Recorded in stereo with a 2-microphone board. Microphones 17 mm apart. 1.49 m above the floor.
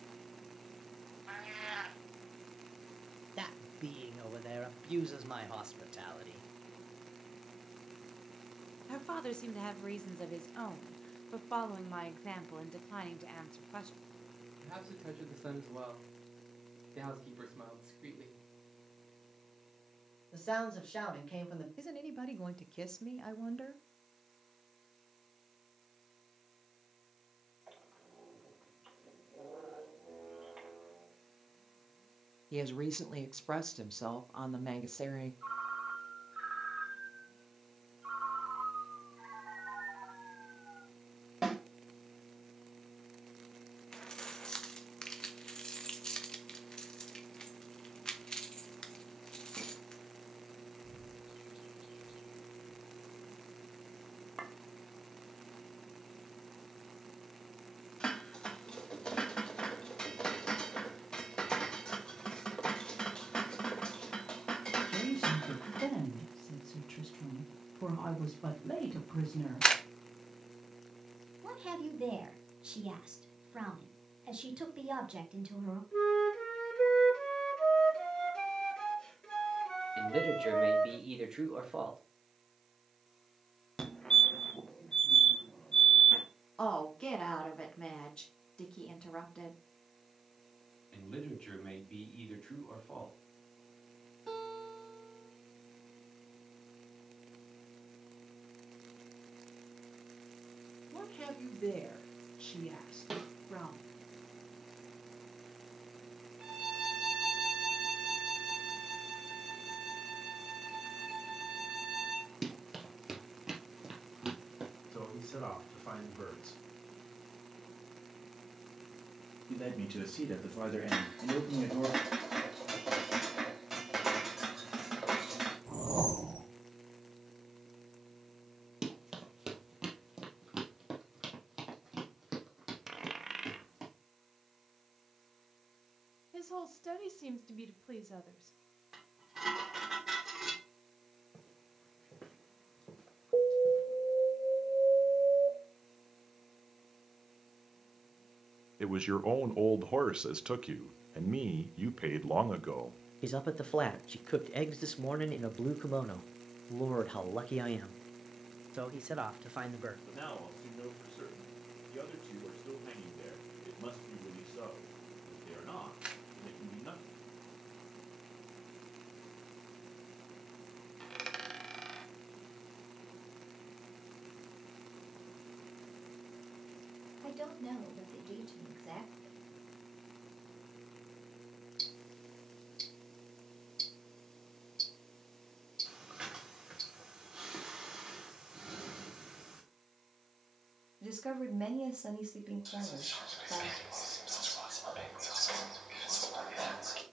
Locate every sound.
1.3 s a cat meowing: 30° right (ahead or behind), 0.9 m
3.4 s a man speaking: 45° right (ahead or behind), 0.7 m
8.9 s a woman speaking: 55° left (ahead or behind), 0.7 m
14.6 s a man speaking: 75° right (ahead or behind), 2.0 m
20.3 s a man speaking: 55° left (ahead or behind), 2.5 m
21.8 s a woman speaking: 30° left (ahead or behind), 0.7 m
27.7 s a squeak: 40° right (ahead or behind), 3 m
32.5 s a woman speaking: 25° left (ahead or behind), 0.7 m
35.4 s a ringtone: 75° right (ahead or behind), 3 m
41.4 s a snare drum: 10° right (ahead or behind), 3.5 m
43.9 s keys jangling: 40° left (ahead or behind), 0.9 m
50.8 s a bird: 55° right (ahead or behind), 2 m
54.4 s a clink: 10° right (ahead or behind), 1.2 m
58.0 s dishes clattering: 50° left (ahead or behind), 1.0 m
64.9 s a woman speaking: 25° left (ahead or behind), 1.6 m
69.6 s a camera shutter: 50° left (ahead or behind), 0.8 m
71.4 s a woman speaking: 65° right (ahead or behind), 1.6 m
75.9 s a flute: 65° left (ahead or behind), 2.5 m
80.0 s a man speaking: 40° right (ahead or behind), 1.9 m
83.8 s a fire alarm: 40° left (ahead or behind), 1.1 m
86.6 s a woman speaking: 70° left (ahead or behind), 2.5 m
90.9 s a man speaking: 85° left, 3.5 m
94.3 s a guitar: 5° right (ahead or behind), 2.5 m
100.9 s a woman speaking: 80° left, 1.7 m
103.1 s a snare drum: 10° right (ahead or behind), 2.5 m
106.4 s a violin: 60° right (ahead or behind), 3 m
112.4 s running footsteps: 5° right (ahead or behind), 1.5 m; by 114.7 s 30° right (ahead or behind), 3 m
114.9 s a man speaking: 75° left (ahead or behind), 3.5 m
119.5 s a man speaking: 30° left (ahead or behind), 1.6 m
120.9 s dishes clattering: 20° right (ahead or behind), 1.8 m
125.7 s a whoosh: 80° right, 2.5 m
128.8 s running footsteps: 30° right (ahead or behind), 1.7 m; by 133.9 s 15° right (ahead or behind), 3.5 m
132.9 s a dropped coin: 20° right (ahead or behind), 0.8 m
136.3 s a woman speaking: 15° left (ahead or behind), 0.9 m
138.9 s dishes clattering: 20° right (ahead or behind), 3 m
141.3 s footsteps: 60° left (ahead or behind), 3.5 m; by 144.0 s 55° left (ahead or behind), 2.5 m
143.3 s an alarm: 60° left (ahead or behind), 2.0 m
148.8 s a man speaking: 60° right (ahead or behind), 0.6 m
153.2 s a man speaking: 65° left (ahead or behind), 0.7 m
158.7 s a man speaking: 65° right (ahead or behind), 0.6 m
160.1 s a man speaking: 85° left, 1.4 m
166.0 s a camera shutter: 85° right, 1.2 m
171.0 s a dropped coin: 25° left (ahead or behind), 0.8 m
177.2 s a woman speaking: 25° right (ahead or behind), 3 m
181.8 s ticking: 50° left (ahead or behind), 2.5 m
185.8 s breathing: 55° right (ahead or behind), 3 m
191.0 s a woman speaking: 80° right, 1.7 m
192.7 s whispering: 10° right (ahead or behind), 3.5 m